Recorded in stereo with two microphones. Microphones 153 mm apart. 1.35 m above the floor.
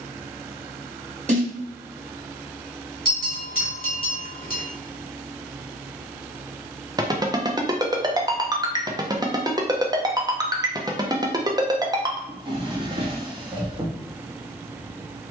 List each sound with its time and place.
1.3 s a snare drum: 50° right (ahead or behind), 1.6 m
3.0 s a bell: 65° left (ahead or behind), 1.0 m
7.0 s a ringtone: 25° right (ahead or behind), 0.5 m
12.3 s a drawer: 30° right (ahead or behind), 0.8 m